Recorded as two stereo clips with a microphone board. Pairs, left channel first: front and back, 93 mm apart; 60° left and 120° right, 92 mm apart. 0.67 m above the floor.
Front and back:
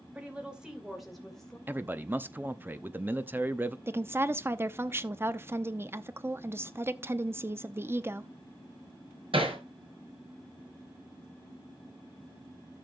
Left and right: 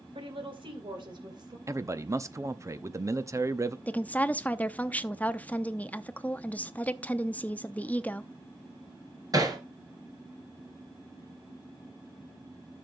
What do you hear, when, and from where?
0.1 s a woman speaking: 105° right, 2.5 m; by 1.6 s 80° right, 2.5 m
1.7 s a man speaking: 130° right, 0.7 m
3.9 s a woman speaking: 125° left, 0.6 m
9.3 s hammering: 170° right, 2.5 m